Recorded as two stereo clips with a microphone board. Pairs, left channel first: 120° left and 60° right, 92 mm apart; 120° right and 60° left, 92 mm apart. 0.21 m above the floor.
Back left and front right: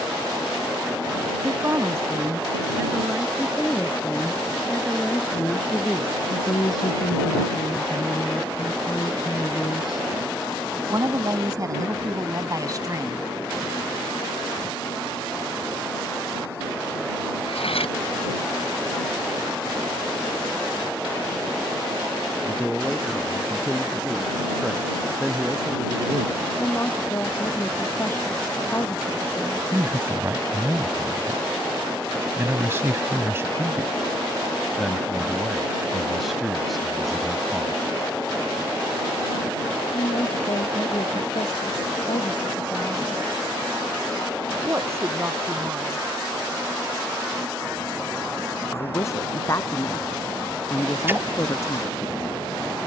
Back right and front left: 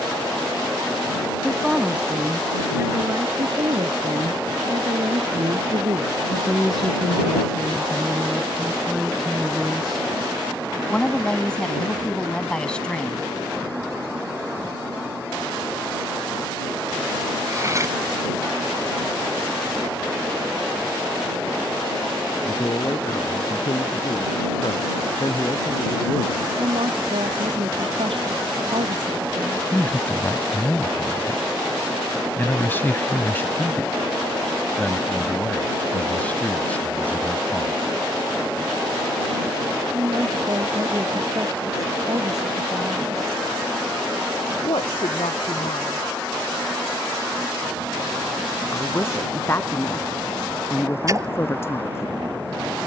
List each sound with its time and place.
1.4 s a woman speaking: 45° right; by 3.3 s 5° left
3.4 s a woman speaking: 50° left
6.3 s a woman speaking: 150° left
10.9 s a woman speaking: 45° right
17.5 s cutlery clinking: 115° left
22.4 s a man speaking: 145° right
26.6 s a woman speaking: 60° left
29.7 s a man speaking: 80° right
34.8 s a man speaking: 150° right
39.9 s a woman speaking: 105° left
44.6 s a woman speaking: 125° right
48.7 s a woman speaking: 175° left
51.1 s a splash: 5° left